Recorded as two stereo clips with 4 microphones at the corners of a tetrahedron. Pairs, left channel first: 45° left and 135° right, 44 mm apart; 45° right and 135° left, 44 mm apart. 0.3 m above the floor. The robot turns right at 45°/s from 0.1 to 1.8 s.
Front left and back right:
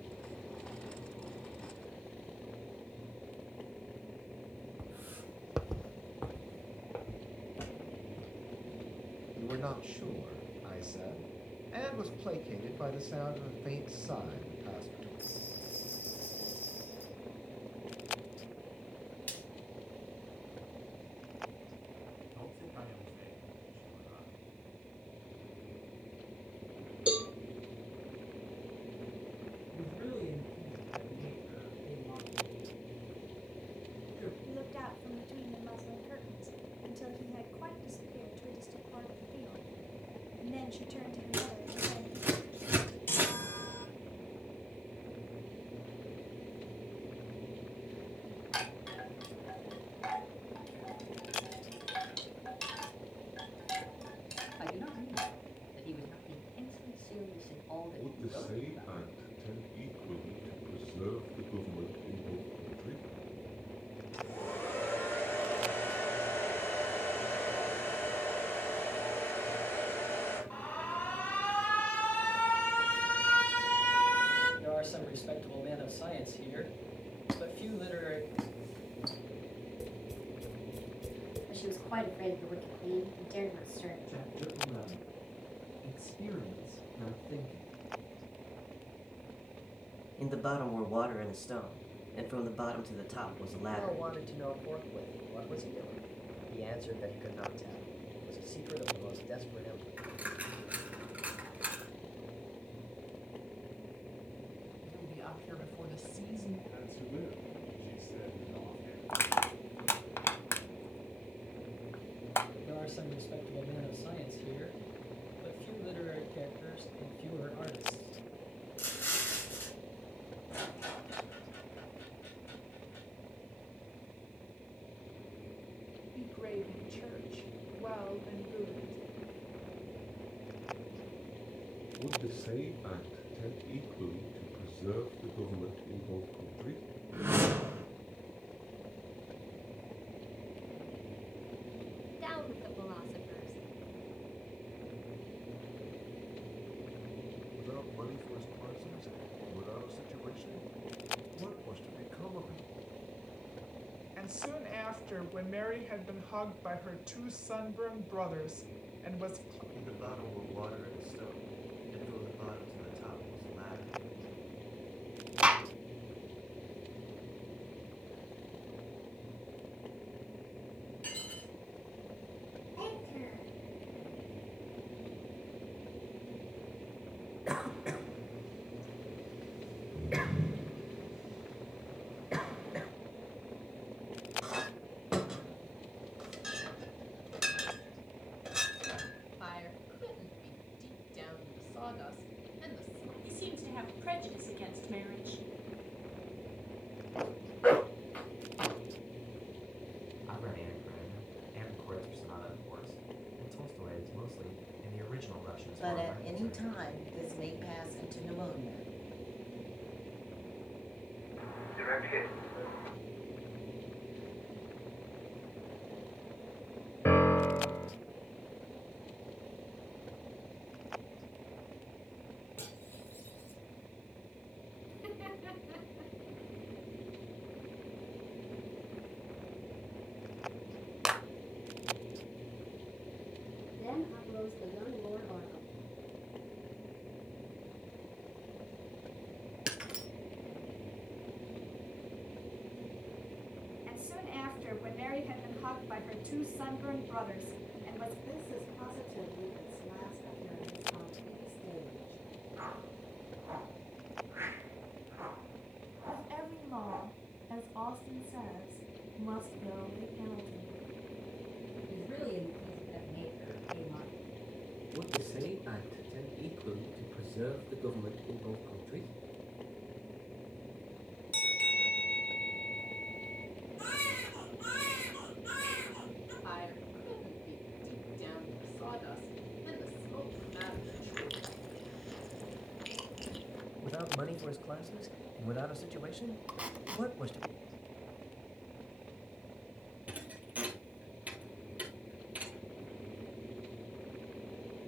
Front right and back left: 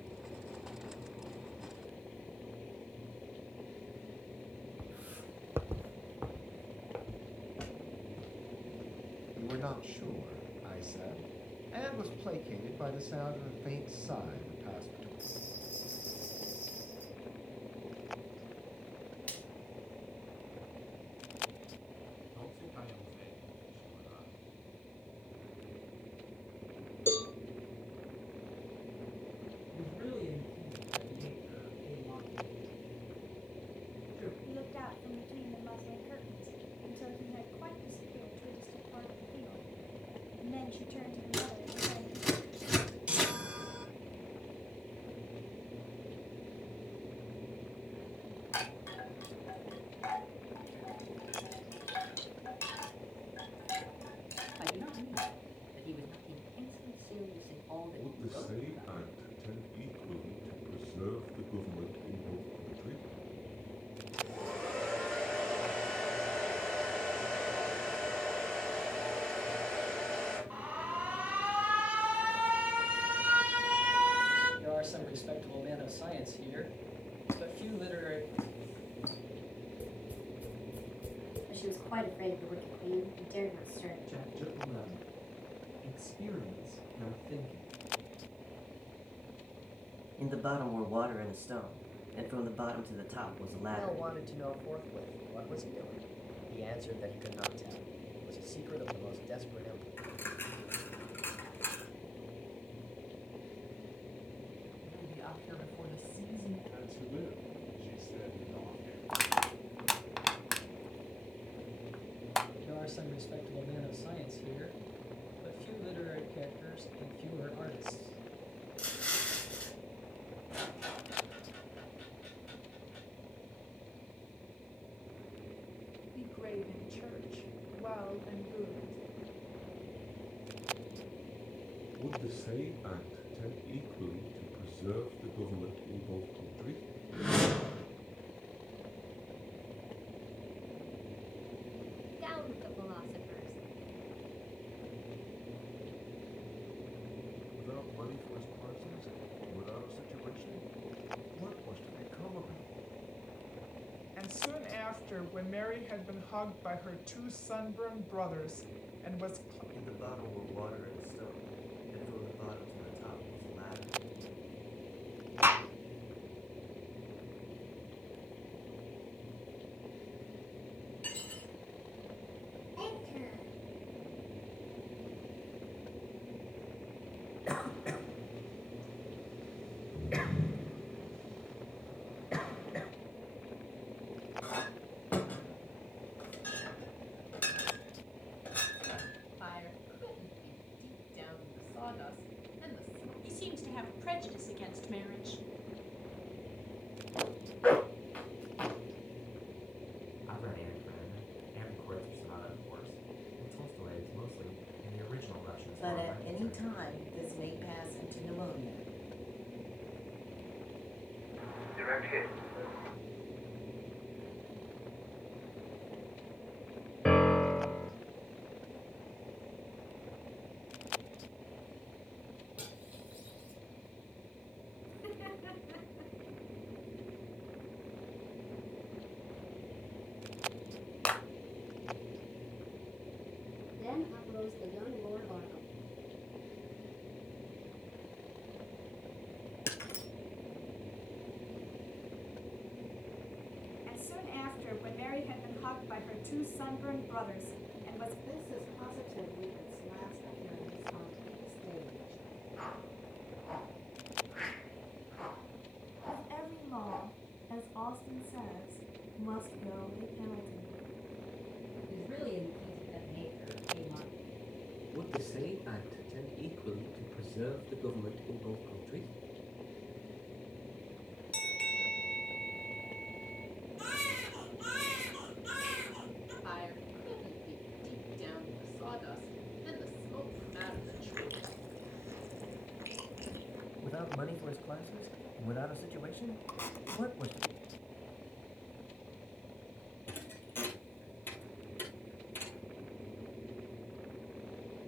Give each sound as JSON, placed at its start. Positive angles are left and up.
{"t": 4.8, "sound": "footsteps", "azimuth_deg": -160, "distance_m": 1.2}
{"t": 7.6, "sound": "footsteps", "azimuth_deg": 25, "distance_m": 2.5}
{"t": 9.4, "sound": "a man speaking", "azimuth_deg": 175, "distance_m": 1.1}
{"t": 15.2, "sound": "a bell", "azimuth_deg": 75, "distance_m": 3.5}
{"t": 19.3, "sound": "frying", "azimuth_deg": 5, "distance_m": 1.3}
{"t": 22.4, "sound": "a man speaking", "azimuth_deg": -140, "distance_m": 2.5}
{"t": 27.1, "sound": "a cowbell", "azimuth_deg": -70, "distance_m": 2.5}
{"t": 29.7, "sound": "a woman speaking", "azimuth_deg": 30, "distance_m": 4.0}
{"t": 34.5, "sound": "a woman speaking", "azimuth_deg": -40, "distance_m": 1.7}
{"t": 41.3, "sound": "scissors", "azimuth_deg": -135, "distance_m": 2.0}
{"t": 43.1, "sound": "a chime", "azimuth_deg": 75, "distance_m": 0.8}
{"t": 48.5, "sound": "a chime", "azimuth_deg": -30, "distance_m": 2.0}
{"t": 54.6, "sound": "a man speaking", "azimuth_deg": 100, "distance_m": 1.8}
{"t": 58.0, "sound": "a man speaking", "azimuth_deg": 40, "distance_m": 1.6}
{"t": 64.1, "sound": "a hair dryer", "azimuth_deg": 40, "distance_m": 4.5}
{"t": 70.5, "sound": "an alarm", "azimuth_deg": 80, "distance_m": 1.5}
{"t": 74.6, "sound": "a man speaking", "azimuth_deg": 85, "distance_m": 2.0}
{"t": 77.3, "sound": "a squeak", "azimuth_deg": -45, "distance_m": 0.7}
{"t": 79.8, "sound": "tapping", "azimuth_deg": 145, "distance_m": 1.7}
{"t": 81.5, "sound": "a woman speaking", "azimuth_deg": -5, "distance_m": 2.5}
{"t": 84.1, "sound": "a man speaking", "azimuth_deg": 45, "distance_m": 4.5}
{"t": 90.2, "sound": "a man speaking", "azimuth_deg": 110, "distance_m": 1.2}
{"t": 93.7, "sound": "a man speaking", "azimuth_deg": 25, "distance_m": 1.1}
{"t": 100.0, "sound": "a dropped coin", "azimuth_deg": -80, "distance_m": 1.3}
{"t": 104.8, "sound": "a woman speaking", "azimuth_deg": -35, "distance_m": 1.8}
{"t": 106.7, "sound": "a man speaking", "azimuth_deg": 65, "distance_m": 5.5}
{"t": 109.1, "sound": "crushing", "azimuth_deg": 40, "distance_m": 0.5}
{"t": 112.7, "sound": "a man speaking", "azimuth_deg": 20, "distance_m": 2.0}
{"t": 118.8, "sound": "an explosion", "azimuth_deg": 20, "distance_m": 3.5}
{"t": 120.5, "sound": "a rattle", "azimuth_deg": 40, "distance_m": 4.0}
{"t": 126.2, "sound": "a woman speaking", "azimuth_deg": 5, "distance_m": 0.9}
{"t": 132.0, "sound": "a man speaking", "azimuth_deg": 20, "distance_m": 1.2}
{"t": 137.1, "sound": "a whoosh", "azimuth_deg": -120, "distance_m": 1.8}
{"t": 142.2, "sound": "a woman speaking", "azimuth_deg": 100, "distance_m": 1.1}
{"t": 147.5, "sound": "a man speaking", "azimuth_deg": -75, "distance_m": 1.1}
{"t": 154.2, "sound": "a woman speaking", "azimuth_deg": -90, "distance_m": 1.2}
{"t": 159.7, "sound": "a man speaking", "azimuth_deg": -70, "distance_m": 3.0}
{"t": 165.4, "sound": "a gunshot", "azimuth_deg": 165, "distance_m": 1.0}
{"t": 171.0, "sound": "dishes clattering", "azimuth_deg": 0, "distance_m": 1.3}
{"t": 172.8, "sound": "a child speaking", "azimuth_deg": 45, "distance_m": 5.5}
{"t": 177.5, "sound": "a cough", "azimuth_deg": -90, "distance_m": 0.9}
{"t": 184.4, "sound": "a clink", "azimuth_deg": -65, "distance_m": 1.1}
{"t": 189.4, "sound": "a woman speaking", "azimuth_deg": -30, "distance_m": 1.1}
{"t": 193.2, "sound": "a woman speaking", "azimuth_deg": -120, "distance_m": 2.5}
{"t": 197.2, "sound": "a zipper", "azimuth_deg": 10, "distance_m": 2.0}
{"t": 200.3, "sound": "a man speaking", "azimuth_deg": -35, "distance_m": 2.5}
{"t": 205.8, "sound": "a woman speaking", "azimuth_deg": -15, "distance_m": 2.5}
{"t": 211.4, "sound": "a man speaking", "azimuth_deg": 70, "distance_m": 5.5}
{"t": 217.1, "sound": "a piano", "azimuth_deg": 30, "distance_m": 0.9}
{"t": 222.6, "sound": "cutlery clinking", "azimuth_deg": 75, "distance_m": 5.5}
{"t": 224.9, "sound": "laughter", "azimuth_deg": -75, "distance_m": 3.0}
{"t": 231.1, "sound": "a clap", "azimuth_deg": -70, "distance_m": 0.7}
{"t": 233.8, "sound": "a woman speaking", "azimuth_deg": 50, "distance_m": 5.0}
{"t": 239.7, "sound": "breaking glass", "azimuth_deg": -65, "distance_m": 1.5}
{"t": 243.9, "sound": "a woman speaking", "azimuth_deg": -75, "distance_m": 2.0}
{"t": 248.2, "sound": "a woman speaking", "azimuth_deg": 75, "distance_m": 4.5}
{"t": 252.6, "sound": "a whoosh", "azimuth_deg": -130, "distance_m": 0.9}
{"t": 256.1, "sound": "a woman speaking", "azimuth_deg": -85, "distance_m": 2.5}
{"t": 261.9, "sound": "a woman speaking", "azimuth_deg": 50, "distance_m": 4.0}
{"t": 264.9, "sound": "a man speaking", "azimuth_deg": -120, "distance_m": 2.5}
{"t": 271.3, "sound": "a bell", "azimuth_deg": 10, "distance_m": 1.4}
{"t": 273.8, "sound": "a baby crying", "azimuth_deg": 55, "distance_m": 3.0}
{"t": 276.4, "sound": "a woman speaking", "azimuth_deg": 35, "distance_m": 4.0}
{"t": 280.3, "sound": "chewing", "azimuth_deg": 130, "distance_m": 0.9}
{"t": 283.8, "sound": "a man speaking", "azimuth_deg": -35, "distance_m": 1.2}
{"t": 286.5, "sound": "tape being pulled", "azimuth_deg": -75, "distance_m": 0.8}
{"t": 290.1, "sound": "a thud", "azimuth_deg": -80, "distance_m": 1.4}